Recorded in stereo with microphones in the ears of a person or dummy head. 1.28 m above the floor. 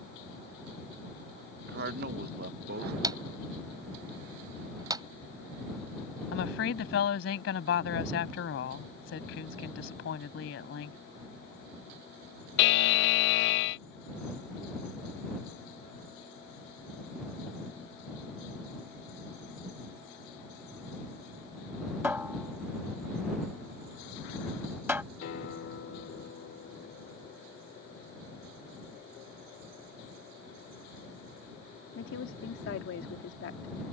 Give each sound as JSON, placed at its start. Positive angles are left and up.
{"t": 1.6, "sound": "a man speaking", "side_deg": -55}
{"t": 3.0, "sound": "a drawer", "side_deg": -15}
{"t": 6.3, "sound": "a woman speaking", "side_deg": 70}
{"t": 12.6, "sound": "a buzzer", "side_deg": 75}
{"t": 22.0, "sound": "a cupboard door", "side_deg": -15}
{"t": 25.2, "sound": "a guitar", "side_deg": 65}
{"t": 31.9, "sound": "a woman speaking", "side_deg": 90}